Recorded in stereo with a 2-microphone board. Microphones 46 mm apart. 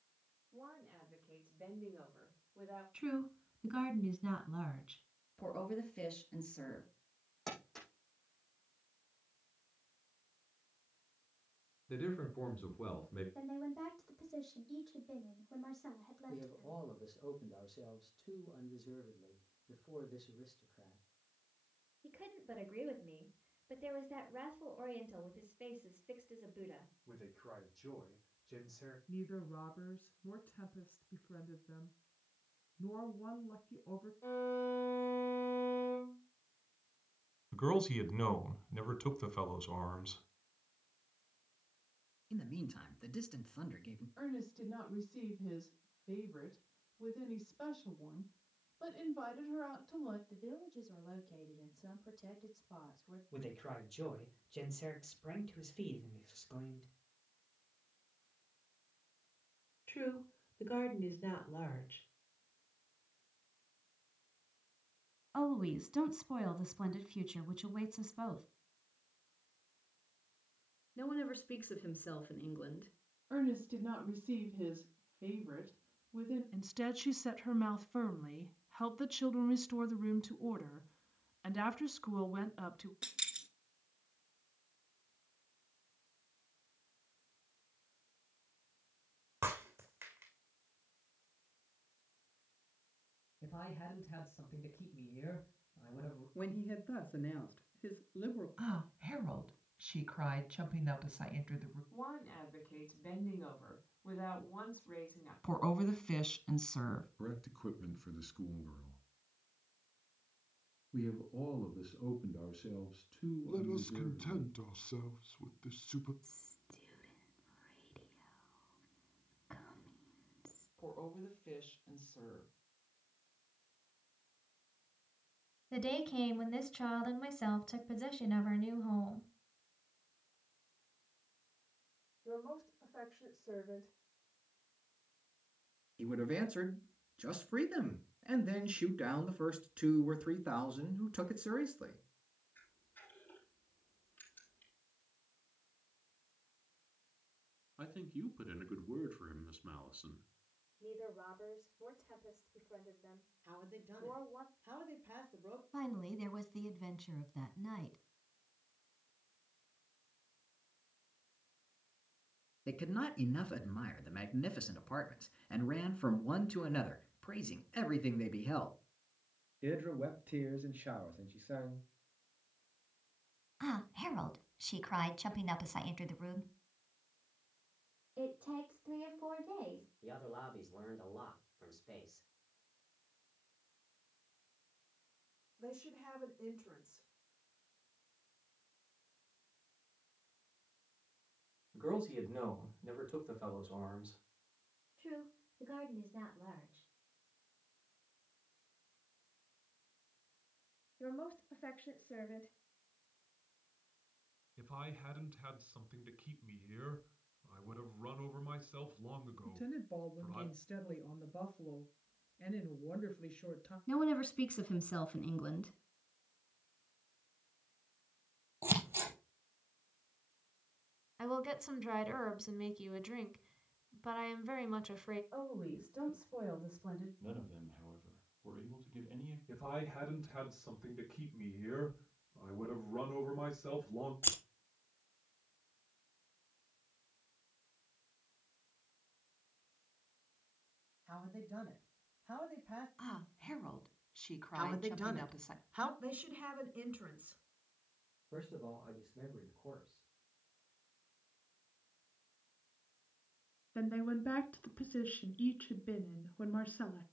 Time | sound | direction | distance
0.5 | a woman speaking | 40° right (ahead or behind) | 8 m
2.9 | a woman speaking | 20° right (ahead or behind) | 1.5 m
5.4 | a woman speaking | 20° left (ahead or behind) | 3.5 m
7.5 | crumpling | 5° left (ahead or behind) | 6.5 m
11.9 | a man speaking | 35° left (ahead or behind) | 1.8 m
13.3 | a woman speaking | centre (ahead or behind) | 6.5 m
16.3 | a man speaking | centre (ahead or behind) | 5.5 m
22.0 | a woman speaking | 45° right (ahead or behind) | 4 m
27.1 | a man speaking | centre (ahead or behind) | 6.5 m
29.1 | a woman speaking | 45° left (ahead or behind) | 1.7 m
34.2 | a violin | 70° left (ahead or behind) | 4.5 m
37.5 | a man speaking | 15° left (ahead or behind) | 1.2 m
42.3 | a man speaking | 15° left (ahead or behind) | 2 m
44.2 | a woman speaking | centre (ahead or behind) | 7.5 m
50.3 | a woman speaking | 5° right (ahead or behind) | 8 m
53.3 | a man speaking | 5° left (ahead or behind) | 5.5 m
59.9 | a woman speaking | 60° left (ahead or behind) | 4 m
65.3 | a woman speaking | 15° right (ahead or behind) | 1.3 m
71.0 | a woman speaking | 45° left (ahead or behind) | 2.5 m
73.3 | a woman speaking | 55° right (ahead or behind) | 4.5 m
76.5 | a woman speaking | 10° right (ahead or behind) | 1.0 m
83.0 | keys jangling | 20° right (ahead or behind) | 1.4 m
89.4 | breaking glass | 85° right | 2.5 m
93.4 | a man speaking | 65° left (ahead or behind) | 3 m
96.3 | a woman speaking | 45° left (ahead or behind) | 1.7 m
98.6 | a woman speaking | 30° right (ahead or behind) | 1.6 m
101.9 | a woman speaking | 35° left (ahead or behind) | 7 m
105.4 | a woman speaking | 15° left (ahead or behind) | 1.3 m
107.2 | a man speaking | centre (ahead or behind) | 1.8 m
110.9 | a man speaking | 10° left (ahead or behind) | 2 m
113.5 | a man speaking | 30° left (ahead or behind) | 1.2 m
116.2 | whispering | 15° left (ahead or behind) | 1.4 m
120.8 | a woman speaking | 25° left (ahead or behind) | 4.5 m
125.7 | a woman speaking | 15° left (ahead or behind) | 1.5 m
132.2 | a woman speaking | 10° right (ahead or behind) | 7.5 m
136.0 | a man speaking | 30° right (ahead or behind) | 2.5 m
142.6 | a camera shutter | 45° left (ahead or behind) | 5.5 m
147.8 | a man speaking | 35° right (ahead or behind) | 2 m
150.8 | a woman speaking | 15° right (ahead or behind) | 8 m
153.4 | a man speaking | 65° right (ahead or behind) | 3.5 m
155.7 | a woman speaking | 5° left (ahead or behind) | 1.1 m
162.7 | a man speaking | 25° left (ahead or behind) | 1.7 m
169.6 | a man speaking | 50° right (ahead or behind) | 3 m
173.6 | a woman speaking | 5° left (ahead or behind) | 1.1 m
178.2 | a woman speaking | 40° right (ahead or behind) | 8 m
180.0 | a man speaking | centre (ahead or behind) | 7 m
185.6 | a woman speaking | 25° right (ahead or behind) | 7.5 m
191.7 | a man speaking | 35° right (ahead or behind) | 8.5 m
195.0 | a woman speaking | 45° right (ahead or behind) | 7 m
201.0 | a woman speaking | 35° left (ahead or behind) | 3 m
204.6 | a man speaking | 35° right (ahead or behind) | 1.7 m
209.4 | a woman speaking | 20° left (ahead or behind) | 3 m
213.9 | a woman speaking | 35° left (ahead or behind) | 1.5 m
218.6 | scissors | 75° right (ahead or behind) | 3 m
221.2 | a woman speaking | 15° right (ahead or behind) | 1.1 m
225.3 | a woman speaking | 35° right (ahead or behind) | 9 m
227.2 | a man speaking | 35° right (ahead or behind) | 5 m
229.5 | a man speaking | 15° right (ahead or behind) | 7.5 m
234.2 | scissors | 60° left (ahead or behind) | 1.0 m
241.1 | a man speaking | 35° right (ahead or behind) | 9.5 m
243.0 | a woman speaking | 15° left (ahead or behind) | 1.6 m
244.6 | a man speaking | 30° right (ahead or behind) | 1.8 m
246.0 | a woman speaking | 40° right (ahead or behind) | 1.9 m
248.3 | a man speaking | 20° right (ahead or behind) | 5 m
253.8 | a woman speaking | 40° left (ahead or behind) | 1.9 m